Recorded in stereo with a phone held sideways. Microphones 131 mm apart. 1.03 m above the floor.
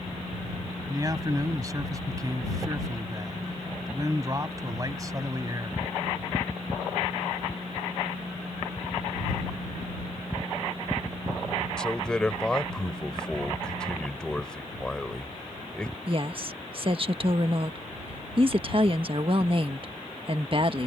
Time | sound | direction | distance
0.9 | a man speaking | 25° right (ahead or behind) | ?
11.8 | a man speaking | 5° left (ahead or behind) | ?
16.1 | a woman speaking | 45° right (ahead or behind) | ?